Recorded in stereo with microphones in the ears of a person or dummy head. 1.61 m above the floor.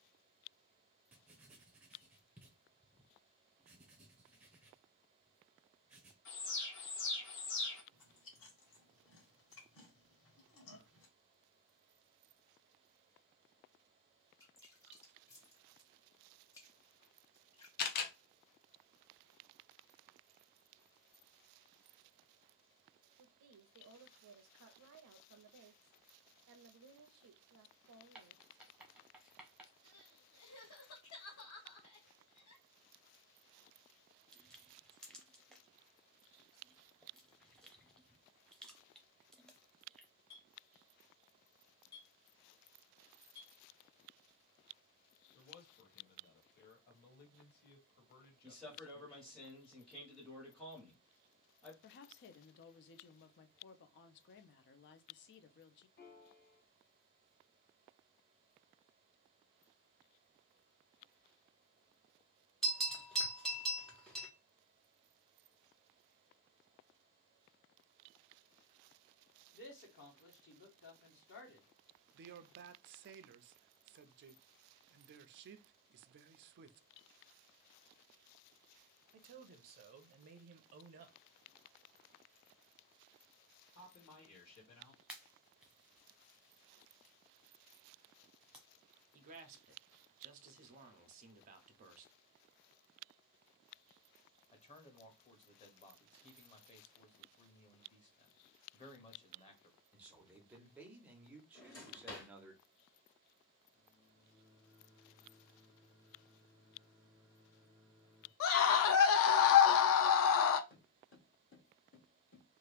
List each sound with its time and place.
1.1 s writing: 5° right (ahead or behind), 0.5 m
6.2 s an alarm: 80° left, 1.6 m
7.9 s chewing: 60° left (ahead or behind), 1.4 m
14.4 s dripping: 15° left (ahead or behind), 1.2 m
17.8 s a camera shutter: 50° left (ahead or behind), 0.6 m
23.2 s a woman speaking: 75° right (ahead or behind), 0.5 m
28.1 s writing: 5° right (ahead or behind), 0.6 m
29.8 s crying: 75° left (ahead or behind), 1.4 m
34.3 s crushing: centre (ahead or behind), 0.5 m
40.3 s a clink: 20° left (ahead or behind), 0.9 m
45.3 s a man speaking: 45° left (ahead or behind), 1.4 m
48.4 s a man speaking: 5° right (ahead or behind), 1.2 m
51.8 s a woman speaking: 55° left (ahead or behind), 0.6 m
56.0 s a piano: 45° left (ahead or behind), 0.6 m
62.6 s a bell: centre (ahead or behind), 1.1 m
69.5 s a man speaking: 55° left (ahead or behind), 1.2 m
72.1 s a man speaking: 60° right (ahead or behind), 0.5 m
79.1 s a man speaking: 40° right (ahead or behind), 0.5 m
83.8 s a man speaking: 75° left (ahead or behind), 1.6 m
85.1 s a pop: 5° right (ahead or behind), 0.6 m
89.1 s a man speaking: 45° right (ahead or behind), 0.7 m
94.5 s a man speaking: 30° left (ahead or behind), 0.9 m
99.9 s a man speaking: 15° right (ahead or behind), 1.0 m
101.5 s a drawer: 15° left (ahead or behind), 1.8 m
103.7 s a microwave: 70° left (ahead or behind), 1.7 m
108.4 s a scream: 65° left (ahead or behind), 0.6 m
110.7 s footsteps: 35° left (ahead or behind), 2 m; by 112.5 s 30° left (ahead or behind), 1.9 m